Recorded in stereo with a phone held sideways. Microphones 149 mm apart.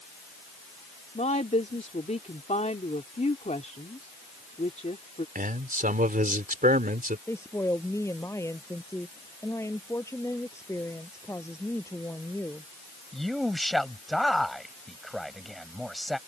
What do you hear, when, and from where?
1.1 s a woman speaking: 55° left (ahead or behind)
5.3 s a man speaking: 65° right (ahead or behind)
7.3 s a woman speaking: 20° left (ahead or behind)
13.1 s a man speaking: centre (ahead or behind)